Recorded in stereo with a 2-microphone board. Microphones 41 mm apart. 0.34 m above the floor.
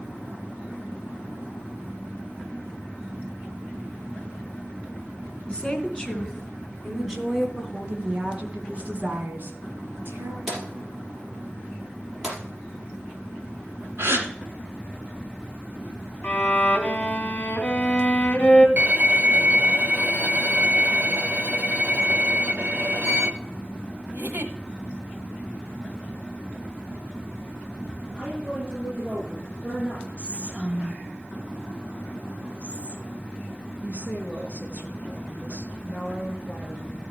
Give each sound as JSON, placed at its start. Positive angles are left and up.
{"t": 5.5, "sound": "a woman speaking", "side_deg": 20, "distance_m": 3.0}
{"t": 10.5, "sound": "a drawer", "side_deg": -10, "distance_m": 4.5}
{"t": 14.0, "sound": "a gasp", "side_deg": -65, "distance_m": 2.0}
{"t": 16.2, "sound": "a violin", "side_deg": 35, "distance_m": 1.6}
{"t": 18.8, "sound": "a violin", "side_deg": -45, "distance_m": 0.8}
{"t": 24.1, "sound": "a giggle", "side_deg": -50, "distance_m": 1.1}
{"t": 28.1, "sound": "a woman speaking", "side_deg": -15, "distance_m": 6.5}
{"t": 30.2, "sound": "whispering", "side_deg": -25, "distance_m": 1.7}
{"t": 33.8, "sound": "a woman speaking", "side_deg": -35, "distance_m": 4.0}